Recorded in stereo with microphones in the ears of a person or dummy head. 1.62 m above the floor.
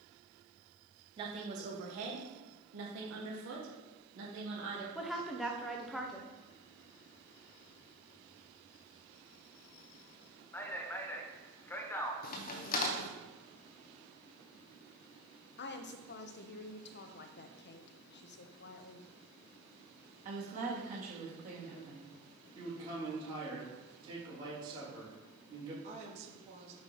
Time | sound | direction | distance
1.2 | a woman speaking | 35° right (ahead or behind) | 1.4 m
5.0 | a woman speaking | 5° right (ahead or behind) | 0.5 m
10.5 | a man speaking | 5° left (ahead or behind) | 1.2 m
12.2 | a crack | 55° left (ahead or behind) | 0.9 m
15.6 | a woman speaking | 75° left (ahead or behind) | 0.7 m
20.2 | a woman speaking | 55° right (ahead or behind) | 2.0 m
22.6 | a man speaking | 25° right (ahead or behind) | 3 m
25.8 | a woman speaking | 30° right (ahead or behind) | 1.7 m